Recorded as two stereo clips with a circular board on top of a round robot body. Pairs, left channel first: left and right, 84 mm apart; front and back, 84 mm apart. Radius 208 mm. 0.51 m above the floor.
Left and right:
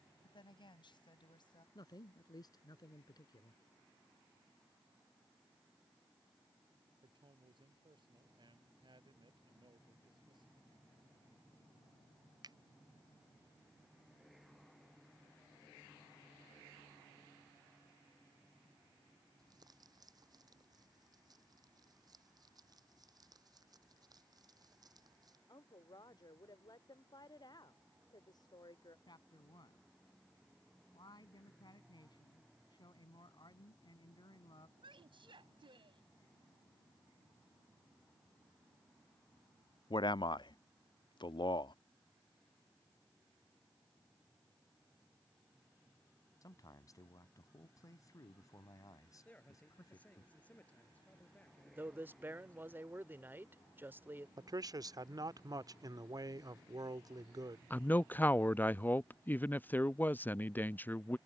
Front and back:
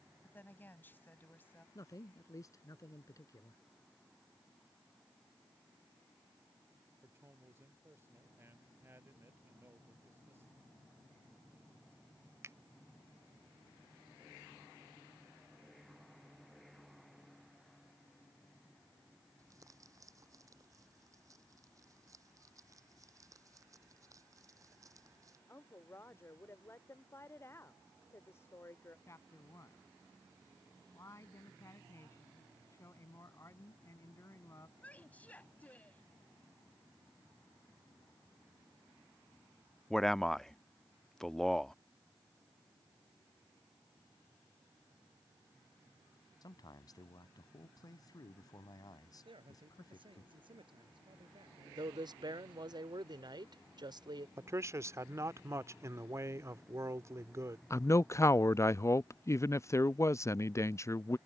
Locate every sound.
0.2 s a woman speaking: 65° left
1.8 s a man speaking: 50° left
7.0 s a man speaking: 120° right
12.4 s a finger snap: 125° right
19.4 s crumpling: 130° right
25.5 s a woman speaking: 60° left
29.1 s a man speaking: 55° left
34.8 s a woman speaking: 70° right
39.9 s a man speaking: 85° left
46.4 s a man speaking: 40° left
49.2 s a man speaking: 165° left
51.8 s a man speaking: 155° right
54.4 s a man speaking: 125° right
57.7 s a man speaking: 35° left